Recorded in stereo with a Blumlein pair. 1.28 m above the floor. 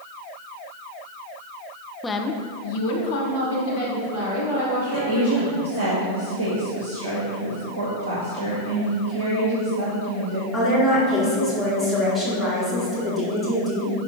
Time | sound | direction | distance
2.0 | a woman speaking | 10° left | 0.7 m
4.9 | a woman speaking | 55° right | 1.6 m
10.5 | a woman speaking | 10° right | 3 m